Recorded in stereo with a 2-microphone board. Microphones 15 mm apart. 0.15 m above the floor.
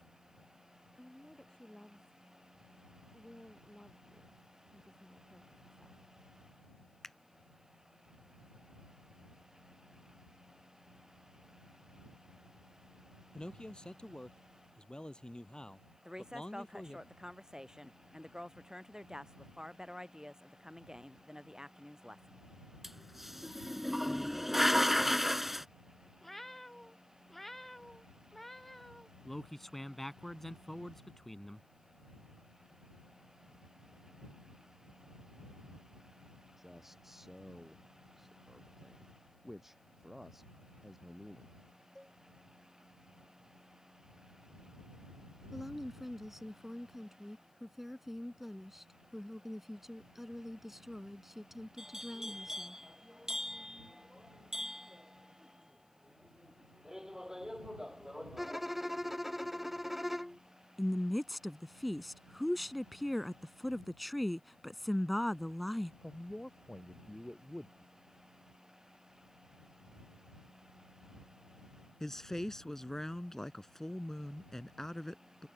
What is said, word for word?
And I know that she loves, will love you. And just make her herself. Pinocchio set to work as well as he knew how. The recess bell cut short the conversation, and the girls returned to their desks with far better ideas of the coming game than of the afternoon's lesson. Loki swam backwards and forwards between them. Just so, superb, which, for us, has no meaning. Alone and friendless in a foreign country, her fair fame blemished, her hope in the future utterly destroyed, she attempted to drown herself. In the midst of the feast, who should appear at the foot of the tree but Simba the lion? From your point of view, it would be. His face was round like a full moon, and out of it looked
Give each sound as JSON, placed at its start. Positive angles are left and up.
{"t": 1.0, "sound": "a woman speaking", "side_deg": 65}
{"t": 7.0, "sound": "a finger snap", "side_deg": 20}
{"t": 13.3, "sound": "a man speaking", "side_deg": 70}
{"t": 16.1, "sound": "a woman speaking", "side_deg": -45}
{"t": 22.8, "sound": "a toilet flushing", "side_deg": -20}
{"t": 26.2, "sound": "a cat meowing", "side_deg": 20}
{"t": 29.2, "sound": "a man speaking", "side_deg": 15}
{"t": 36.6, "sound": "a man speaking", "side_deg": -15}
{"t": 42.0, "sound": "a cowbell", "side_deg": 15}
{"t": 45.5, "sound": "a woman speaking", "side_deg": -20}
{"t": 51.8, "sound": "a bell", "side_deg": -35}
{"t": 58.4, "sound": "a violin", "side_deg": -15}
{"t": 60.8, "sound": "a woman speaking", "side_deg": 0}
{"t": 66.0, "sound": "a man speaking", "side_deg": 40}
{"t": 72.0, "sound": "a woman speaking", "side_deg": 30}